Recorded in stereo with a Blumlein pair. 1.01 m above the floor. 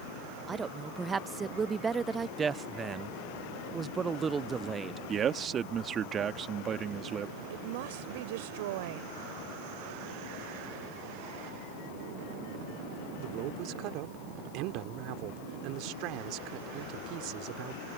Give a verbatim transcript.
I don't know, perhaps it will be better that I... Death, then, was but a little delayed. Yes, said Mister Jackson, biting his lip. It must be destroyed. The rope was cut up and unraveled, and the strands cut into pieces about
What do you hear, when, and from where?
0.5 s a woman speaking: 15° right
2.4 s a woman speaking: 20° right
5.1 s a man speaking: 25° right
7.5 s a woman speaking: 50° right
13.2 s a man speaking: 40° right